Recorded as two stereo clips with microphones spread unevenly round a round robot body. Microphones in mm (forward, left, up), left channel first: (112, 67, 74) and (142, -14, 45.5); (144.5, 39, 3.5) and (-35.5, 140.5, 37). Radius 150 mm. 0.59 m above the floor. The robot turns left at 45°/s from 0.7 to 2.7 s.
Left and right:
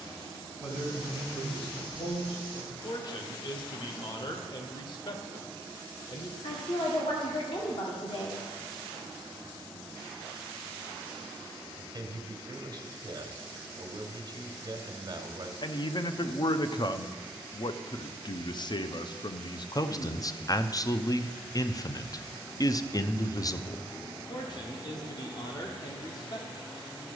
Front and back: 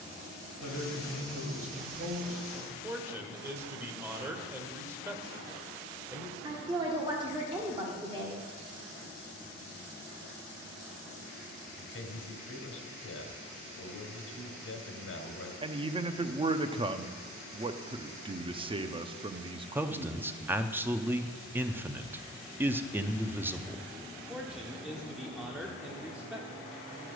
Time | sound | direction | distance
0.6 | a man speaking | 175° left | 3 m
2.8 | a man speaking | 70° left | 1.8 m
6.4 | a woman speaking | 80° left | 1.6 m
11.8 | a man speaking | 30° right | 1.9 m
15.6 | a man speaking | 90° left | 0.7 m
19.8 | a man speaking | 60° left | 0.6 m
24.3 | a man speaking | 60° left | 1.2 m